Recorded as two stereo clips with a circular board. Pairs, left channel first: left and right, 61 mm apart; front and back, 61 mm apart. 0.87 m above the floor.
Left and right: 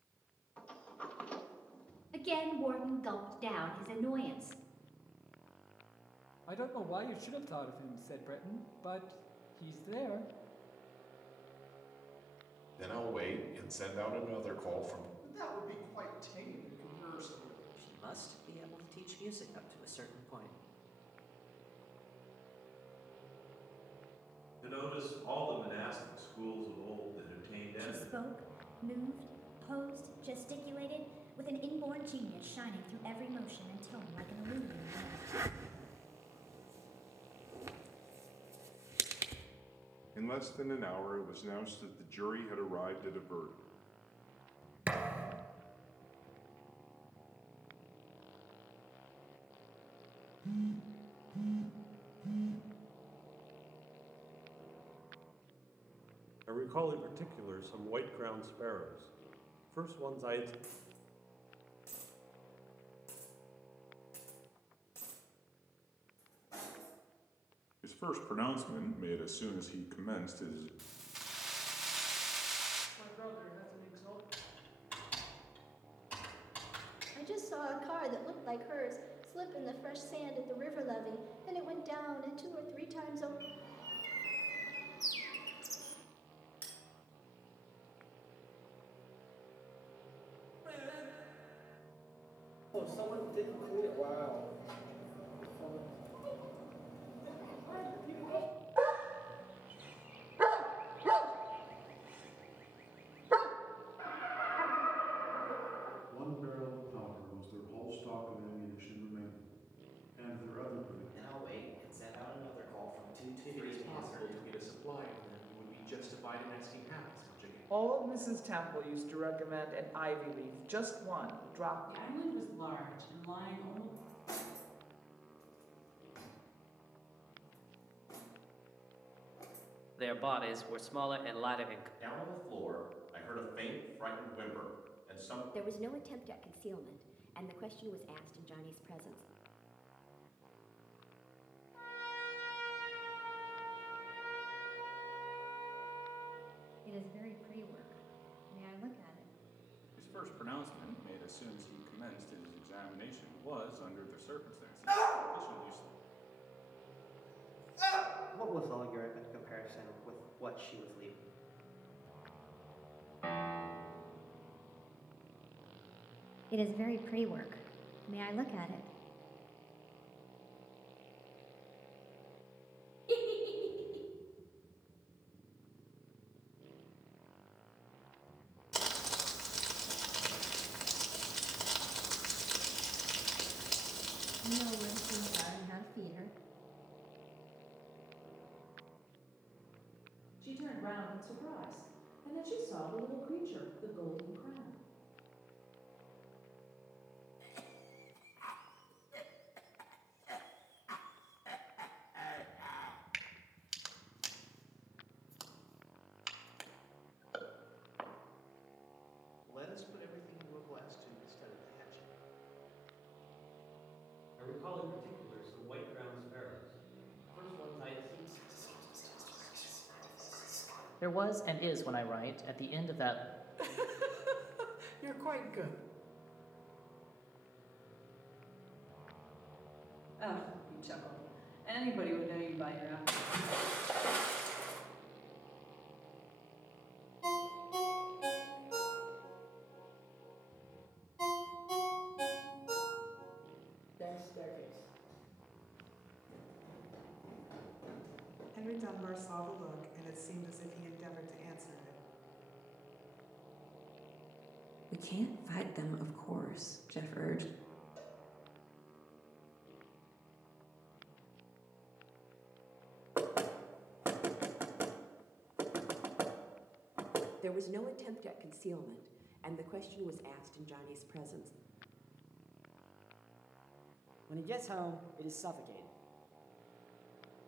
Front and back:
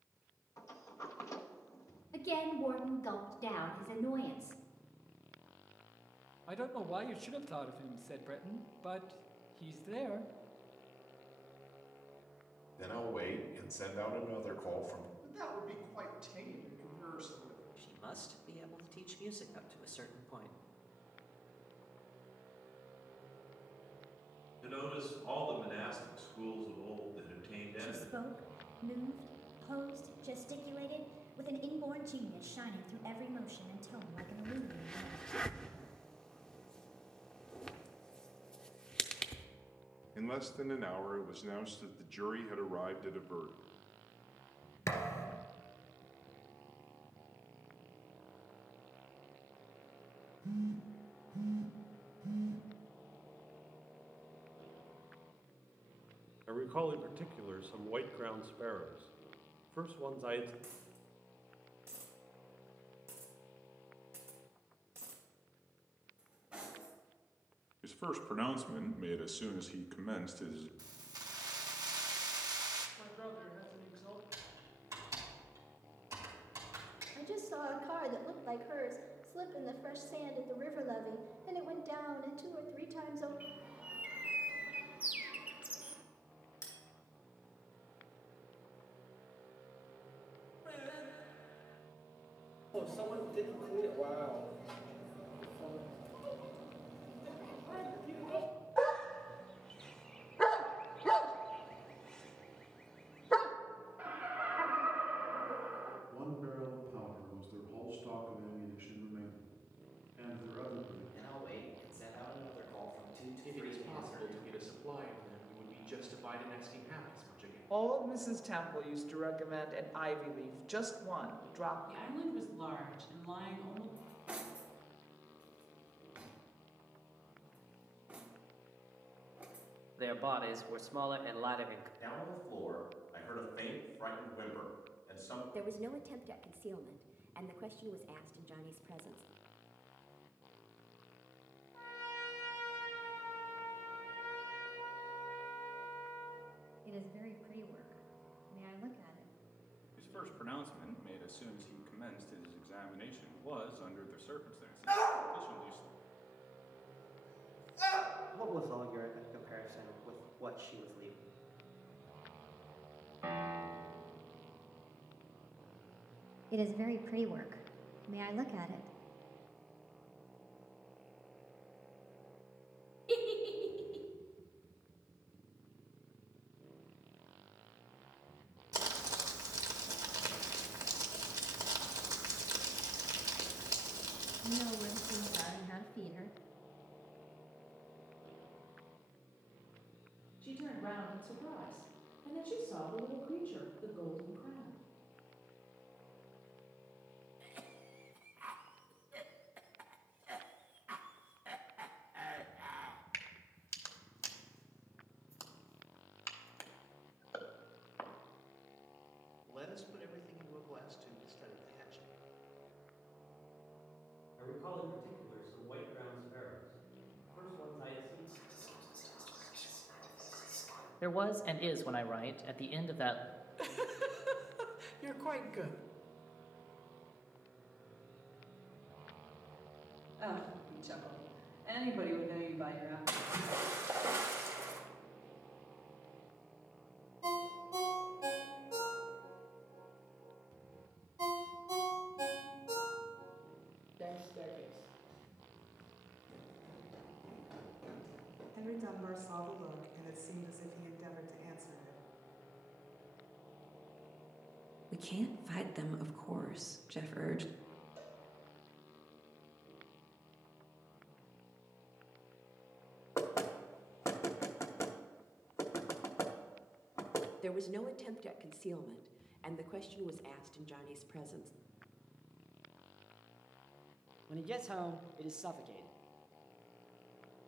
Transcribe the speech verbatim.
Again, Warden gulped down his annoyance. I don't know why you should have thought of him, said Breton, but he's there. Then I'll wait and send out another call from... That would be quite tame in comparison. She must be able to teach music up to a certain point. To notice all the monastic schools of old that obtained evidence. She spoke, moved, posed, gesticulated, with an inborn genius shining through every motion and tone like an illuminating lamp. In less than an hour, it was announced that the jury had arrived at a verdict. I recall in particular some white-crowned sparrows. First ones I had... His first pronouncement, made as soon as he commenced his... My brother has been exalted. I just saw a car that looked like hers slip in the fresh sand at the river levee, and it went down and two or three times over... Oh, someone didn't clean it. Wow. One barrel of powder was their whole stock of ammunition remaining, and their other breed. Then I'll wait and send out another call from two to three. If it is possible to get a supply of them, you would be justified in asking half as much again. Old Missus Temple used to recommend an ivy leaf, just one, drop. The island was large and lying almost... Their bodies were smaller and lighter in... Down on the floor, I heard a faint, frightened whimper, and some... There was no attempt at concealment, and the question was asked in Johnny's presence. It is very pretty work. May I look at it? His first pronouncement, made as soon as he commenced his examination, was, under the circumstances, sufficiently slow. What was all your comparison with what she was leaving? It is very pretty work. May I look at it? No room to decide on how to feed her. She turned round in surprise, and then she saw the little creature, the golden crown. Let us put everything into a glass tube instead of the hatchet. I recall in particular some white-crowned sparrows. First ones I had seen. There was and is when I write at the end of that. You're quite good. Oh, he chuckled. Anybody would know you by your outfit. Henry Dunbar saw the look, and it seemed as if he endeavored to answer it. We can't fight them, of course, Jeff urged. There was no attempt at concealment, and the question was asked in Johnny's presence. When he gets home, it is suffocating.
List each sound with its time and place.
0.6 s a sliding door: 25° left, 0.7 m
2.1 s a woman speaking: 15° left, 1.5 m
6.5 s a man speaking: 85° left, 0.7 m
12.8 s a man speaking: 10° left, 1.8 m
15.2 s a woman speaking: 105° left, 2.5 m
17.8 s a man speaking: 50° left, 1.3 m
24.6 s a man speaking: 75° left, 3 m
27.8 s a woman speaking: 145° right, 1.0 m
34.2 s a crack: 75° right, 0.6 m
40.1 s a man speaking: 95° left, 0.7 m
44.9 s a thud: 25° right, 2.0 m
50.4 s a phone buzzing: 170° right, 1.3 m
56.5 s a man speaking: 115° right, 0.7 m
60.6 s a dropped coin: 135° left, 2.5 m
66.2 s cutlery clinking: 110° left, 3 m
67.8 s a man speaking: 95° left, 0.9 m
70.8 s keys jangling: 175° right, 0.8 m
73.0 s a woman speaking: 75° left, 4 m
74.3 s typing on a keyboard: 155° left, 3 m
77.2 s a woman speaking: 175° right, 1.3 m
83.4 s a bird: 115° left, 0.8 m
86.6 s a bell: 30° left, 2.5 m
90.7 s singing: 40° right, 1.2 m
92.7 s a microwave: 80° left, 1.6 m
98.8 s a dog barking: 65° right, 0.6 m
104.0 s laughter: 120° left, 2.5 m
106.1 s a man speaking: 120° left, 4 m
111.1 s a man speaking: 40° left, 2.5 m
113.4 s a man speaking: 115° left, 1.5 m
117.7 s a woman speaking: 95° right, 0.8 m
121.9 s a woman speaking: 95° left, 3.5 m
124.0 s cutlery clinking: 115° left, 1.1 m
130.0 s a man speaking: straight behind, 0.7 m
132.0 s a man speaking: 20° left, 4 m
135.5 s a woman speaking: 150° left, 0.7 m
141.7 s a trumpet: 35° left, 4.5 m
146.8 s a woman speaking: 140° right, 1.0 m
150.0 s a man speaking: 60° left, 1.1 m
154.9 s a shout: 45° left, 3 m
158.3 s a man speaking: 155° left, 1.5 m
163.2 s a piano: 145° left, 1.6 m
166.5 s a woman speaking: 145° left, 0.6 m
173.1 s a giggle: 85° left, 2 m
178.7 s crumpling: 175° left, 1.0 m
184.4 s a woman speaking: 65° right, 0.8 m
190.4 s a woman speaking: 60° left, 2.5 m
197.4 s a cough: 120° left, 0.7 m
203.1 s a crack: 5° right, 0.9 m
209.5 s a man speaking: 95° left, 1.5 m
214.4 s a man speaking: 15° left, 3 m
218.3 s whispering: 65° left, 4.5 m
221.0 s a man speaking: 60° left, 0.6 m
223.3 s a giggle: 95° right, 0.7 m
230.2 s a woman speaking: 150° left, 3 m
233.1 s a splash: 150° left, 2 m
237.2 s a ringtone: 170° left, 2 m
244.0 s footsteps: 120° left, 1.1 m; by 248.4 s 95° left, 7 m
248.5 s a woman speaking: 175° left, 2 m
254.9 s a woman speaking: 90° left, 0.9 m
258.0 s a cowbell: 135° left, 2.5 m
263.2 s knocking: 35° right, 0.6 m
267.4 s a woman speaking: 80° right, 0.6 m
274.3 s a man speaking: 110° right, 0.5 m